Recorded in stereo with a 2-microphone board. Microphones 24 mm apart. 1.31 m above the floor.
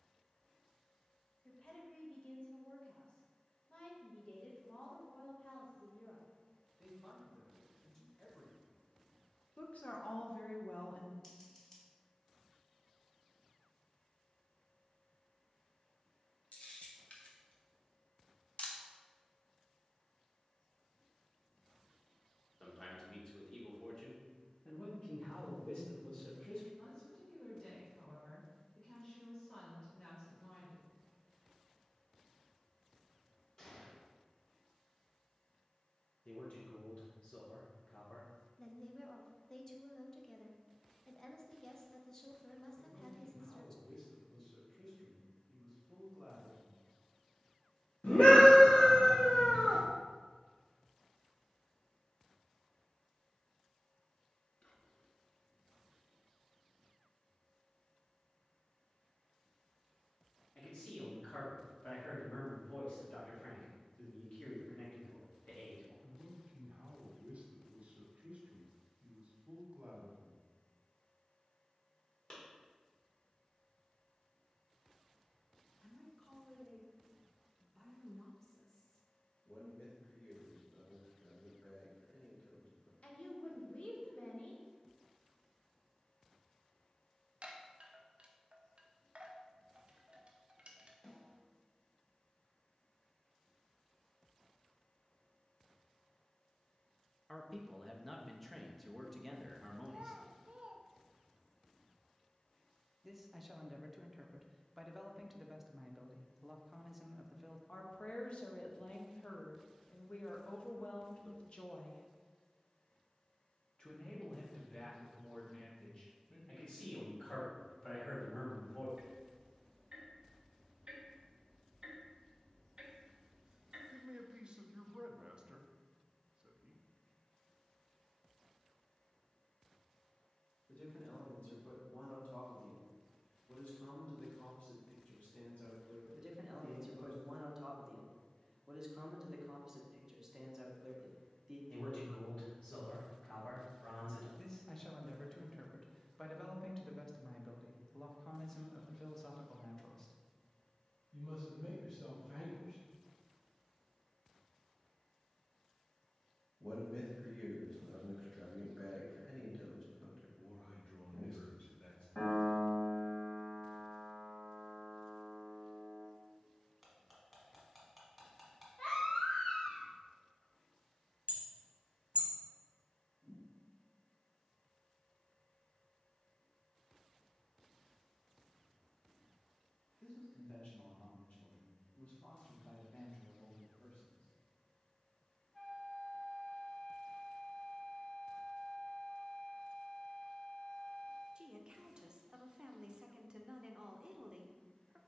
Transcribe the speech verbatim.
Her pedigree begins in a workhouse. Mine can be dated from all the royal palaces in Europe. They find those who can do everything. Books are all very well and... Some time to meet with evil fortune. And when King Hal visited with Sir Tristram... On this particular day, however, the cashier was silent and absent-minded. They were to gold, silver, copper. Then they were off, they two alone together. And Annesley guessed that the chauffeur must have had his instructions. When King Hal visited with Sir Tristram, he was full of gladness. I could see only carpet, but I heard the murmured voice of Doctor Frank through the interior connecting door, the A door. And when King Hal visited with Sir Tristram, he was full glad of him. I might call it a biomnopsis. One myth per year is another another brag for any intelligent person. And you wouldn't leave, Fanny. Our people have not been trained to work together harmoniously. This I shall endeavour to interpret by developing to the best of my ability the laconism of the village. Our prayers are at length heard, and we are overwhelmed with joy. To enable him to bat with more advantage, I could see only carpet, but I heard the murmured voice. "Give me a piece of your bread, master," said he. The different elements are but one on top of the other. What is common to the composite picture stands out clearly. The different elements the are but one on top of the other. What is common to the composite picture stands out clearly. The they were to gold, silver, copper, bronze, and... This I shall endeavour to interpret by developing to the best of my ability the laconism of the philosophical naturalist. You must admit yourself vanquished. One myth per year is not an extravagant brag for any intelligent hunter. Or I draw nearer to that. This was conventional among the children. It was fostered by the banter of older persons. She, a countess of a family second to none in all Italy. Her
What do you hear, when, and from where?
1.4 s a woman speaking: 50° left (ahead or behind), 1.0 m
6.8 s a man speaking: 25° left (ahead or behind), 1.3 m
9.6 s a woman speaking: 70° left (ahead or behind), 0.7 m
11.2 s scissors: 20° left (ahead or behind), 1.1 m
16.5 s a camera shutter: 65° left (ahead or behind), 0.8 m
22.6 s a man speaking: 20° left (ahead or behind), 1.2 m
24.6 s a man speaking: 70° left (ahead or behind), 1.2 m
26.8 s a woman speaking: 20° left (ahead or behind), 1.5 m
33.6 s a gunshot: 40° left (ahead or behind), 1.6 m
36.2 s a man speaking: 55° left (ahead or behind), 0.7 m
38.6 s a woman speaking: 20° left (ahead or behind), 0.6 m
42.8 s a man speaking: 30° left (ahead or behind), 1.7 m
48.0 s a scream: 65° left (ahead or behind), 1.3 m
54.6 s whispering: 60° left (ahead or behind), 0.7 m
60.5 s a man speaking: 65° left (ahead or behind), 1.9 m
66.0 s a man speaking: 75° right (ahead or behind), 1.0 m
72.3 s a clap: 30° left (ahead or behind), 1.5 m
75.8 s a woman speaking: 10° left (ahead or behind), 1.1 m
79.5 s a man speaking: 80° left, 1.4 m
83.0 s a woman speaking: 60° left (ahead or behind), 0.9 m
87.4 s a chime: 50° right (ahead or behind), 0.6 m
91.0 s a snare drum: 15° left (ahead or behind), 1.3 m
97.3 s a man speaking: 5° left (ahead or behind), 0.6 m
99.8 s a child speaking: 45° right (ahead or behind), 0.5 m
103.0 s a man speaking: centre (ahead or behind), 0.5 m
107.7 s a woman speaking: 55° left (ahead or behind), 0.7 m
113.8 s a man speaking: 35° left (ahead or behind), 1.1 m
116.5 s a man speaking: 40° left (ahead or behind), 2.0 m
119.0 s ticking: 45° right (ahead or behind), 0.9 m
123.9 s a man speaking: 40° right (ahead or behind), 0.5 m
130.7 s a man speaking: 80° left, 1.4 m
136.2 s a man speaking: 20° right (ahead or behind), 0.8 m
141.7 s a man speaking: 80° left, 1.6 m
144.4 s a man speaking: 15° left (ahead or behind), 0.7 m
151.1 s a man speaking: 20° left (ahead or behind), 1.7 m
156.6 s a man speaking: 20° left (ahead or behind), 1.6 m
160.4 s a man speaking: 55° left (ahead or behind), 1.3 m
162.2 s a piano: 75° left (ahead or behind), 1.7 m
166.8 s cutlery clinking: 5° left (ahead or behind), 1.2 m
168.8 s a baby crying: 75° left (ahead or behind), 1.6 m
171.3 s hammering: 60° right (ahead or behind), 0.7 m
173.2 s a thud: 60° left (ahead or behind), 1.8 m
180.0 s a man speaking: 60° left (ahead or behind), 1.2 m
185.5 s a flute: 45° left (ahead or behind), 1.9 m
191.3 s a woman speaking: 30° right (ahead or behind), 0.5 m